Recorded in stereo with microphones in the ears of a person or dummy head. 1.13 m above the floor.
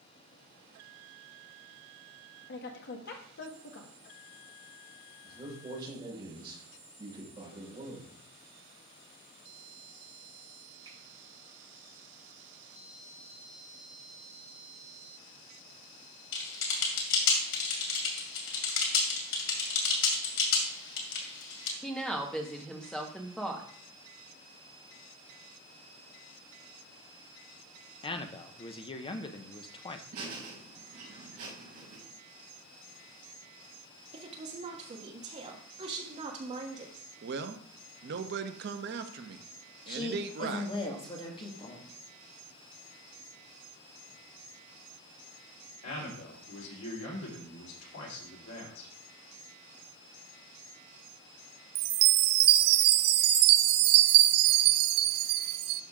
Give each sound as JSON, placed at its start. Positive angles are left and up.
{"t": 2.5, "sound": "a woman speaking", "side_deg": 60, "distance_m": 1.4}
{"t": 5.2, "sound": "a man speaking", "side_deg": -25, "distance_m": 4.5}
{"t": 10.8, "sound": "a finger snap", "side_deg": -30, "distance_m": 3.5}
{"t": 16.3, "sound": "typing on a keyboard", "side_deg": 70, "distance_m": 1.9}
{"t": 21.8, "sound": "a woman speaking", "side_deg": 5, "distance_m": 1.0}
{"t": 28.0, "sound": "a man speaking", "side_deg": 25, "distance_m": 0.6}
{"t": 30.1, "sound": "laughter", "side_deg": -45, "distance_m": 4.5}
{"t": 34.1, "sound": "a woman speaking", "side_deg": -35, "distance_m": 1.7}
{"t": 37.2, "sound": "a man speaking", "side_deg": -55, "distance_m": 0.7}
{"t": 39.9, "sound": "a woman speaking", "side_deg": 30, "distance_m": 1.6}
{"t": 45.8, "sound": "a man speaking", "side_deg": 80, "distance_m": 3.0}
{"t": 51.8, "sound": "a chime", "side_deg": -55, "distance_m": 0.6}